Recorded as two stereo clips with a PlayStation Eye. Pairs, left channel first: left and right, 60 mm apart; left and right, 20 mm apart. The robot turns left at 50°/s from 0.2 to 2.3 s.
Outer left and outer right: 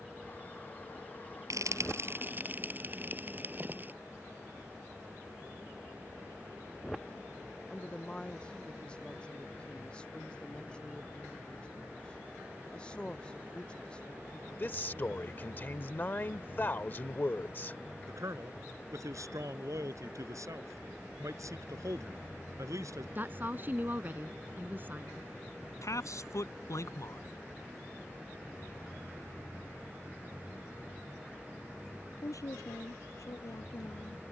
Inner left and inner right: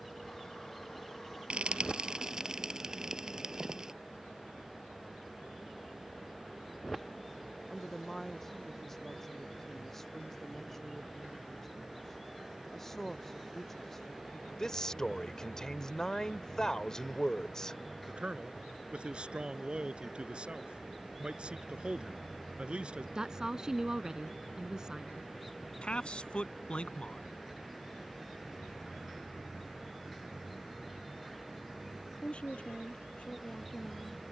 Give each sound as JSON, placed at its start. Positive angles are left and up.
{"t": 1.5, "sound": "frying", "side_deg": -75}
{"t": 7.7, "sound": "a woman speaking", "side_deg": 15}
{"t": 14.6, "sound": "a man speaking", "side_deg": 35}
{"t": 18.1, "sound": "a man speaking", "side_deg": -70}
{"t": 23.1, "sound": "a woman speaking", "side_deg": -35}
{"t": 25.8, "sound": "a man speaking", "side_deg": 70}
{"t": 32.2, "sound": "a woman speaking", "side_deg": 80}